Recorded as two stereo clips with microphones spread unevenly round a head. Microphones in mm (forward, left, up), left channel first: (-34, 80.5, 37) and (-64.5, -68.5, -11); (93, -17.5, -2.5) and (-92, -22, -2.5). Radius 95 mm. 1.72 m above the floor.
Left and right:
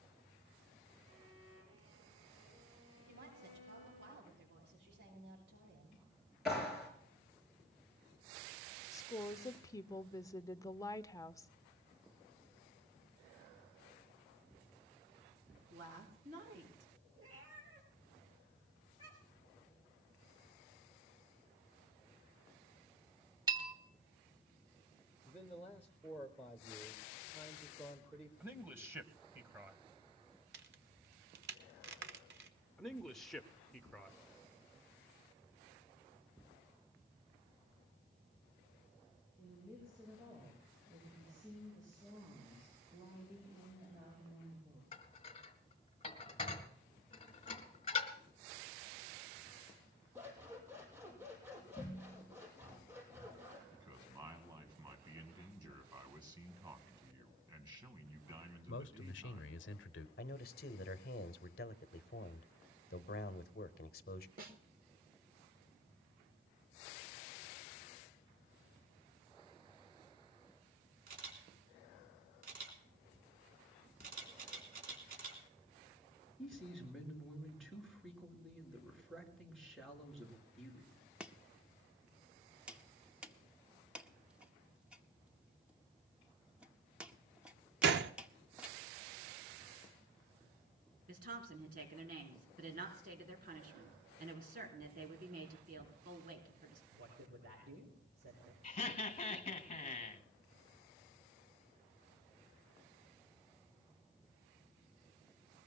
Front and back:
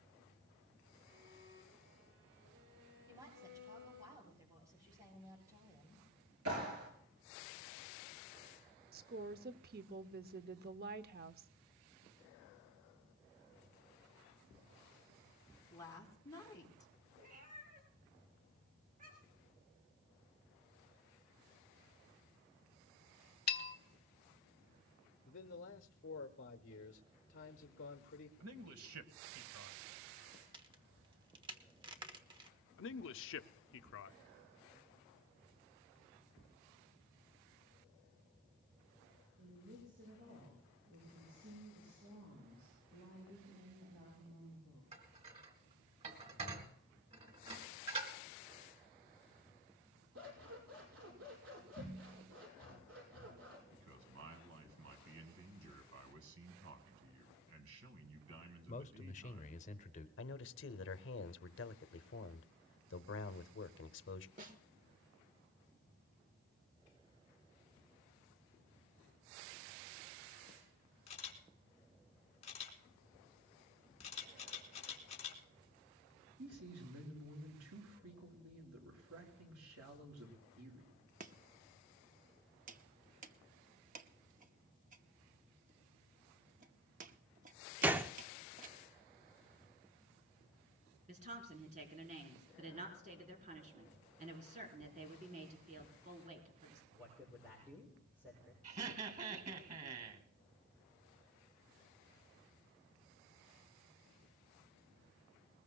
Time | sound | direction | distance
1.1 | a violin | 150° right | 8 m
3.1 | a woman speaking | 105° right | 8.5 m
6.5 | a clap | 170° left | 6.5 m
8.9 | a woman speaking | 140° left | 0.7 m
15.7 | a woman speaking | 70° right | 4.5 m
17.2 | a cat meowing | 140° right | 4.5 m
23.5 | a bell | 25° right | 1.1 m
25.3 | a man speaking | 15° right | 1.0 m
28.4 | a man speaking | straight behind | 1.3 m
30.5 | a crack | 115° right | 1.3 m
32.8 | a man speaking | straight ahead | 0.6 m
39.4 | a woman speaking | 170° right | 7 m
44.9 | dishes clattering | 125° left | 2.5 m
50.1 | scissors | 175° right | 7 m
53.7 | a man speaking | 165° right | 2 m
58.7 | a man speaking | 55° left | 0.7 m
60.2 | a man speaking | 35° left | 0.7 m
64.4 | a snare drum | 135° right | 1.4 m
71.1 | a camera shutter | 55° right | 3.5 m
76.4 | a man speaking | 170° left | 5 m
81.2 | chopping | 160° left | 0.8 m
87.8 | a gunshot | 100° right | 0.7 m
91.1 | a woman speaking | 125° right | 4 m
96.9 | a man speaking | 95° right | 6.5 m
98.6 | laughter | 130° left | 2.5 m